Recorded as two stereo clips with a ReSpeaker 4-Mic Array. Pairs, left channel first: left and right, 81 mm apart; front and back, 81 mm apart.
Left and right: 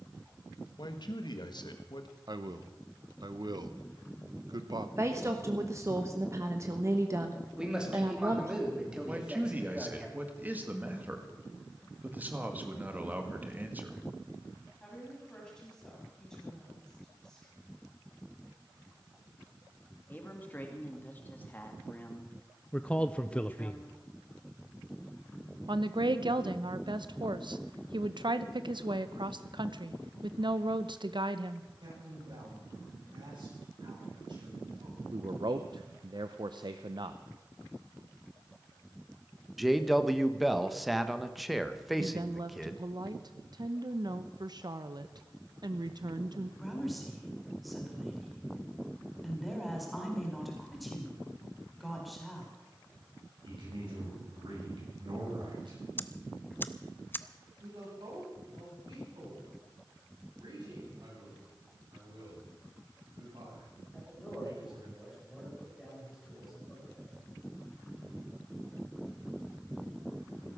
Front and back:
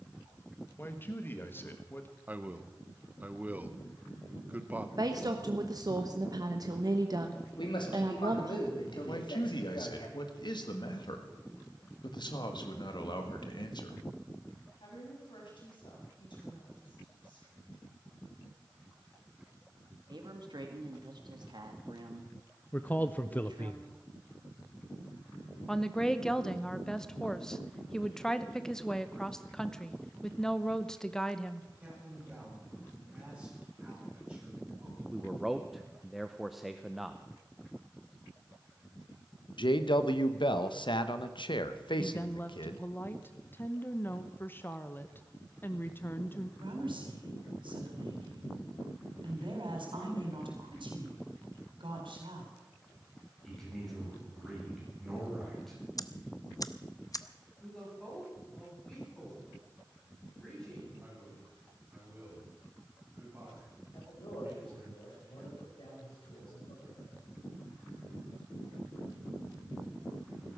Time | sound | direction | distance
0.8 | a man speaking | 65° left | 1.7 m
2.3 | a man speaking | 110° right | 1.1 m
5.0 | a woman speaking | 140° right | 1.0 m
7.6 | a man speaking | 10° right | 3 m
9.1 | a man speaking | 20° right | 1.9 m
14.8 | a woman speaking | 10° left | 7.5 m
20.1 | a man speaking | 155° left | 2.5 m
22.7 | a man speaking | 30° left | 0.5 m
25.7 | a woman speaking | 80° right | 0.9 m
31.8 | a man speaking | 105° right | 8.5 m
35.1 | a man speaking | 90° right | 0.6 m
39.6 | a man speaking | straight ahead | 1.0 m
42.0 | a woman speaking | 60° right | 0.8 m
46.6 | a woman speaking | straight behind | 4.5 m
53.5 | a man speaking | 85° right | 7 m
56.0 | ticking | 30° left | 0.6 m
57.6 | a woman speaking | 80° right | 9 m
61.0 | a man speaking | 115° right | 8 m
63.9 | a man speaking | 5° right | 6 m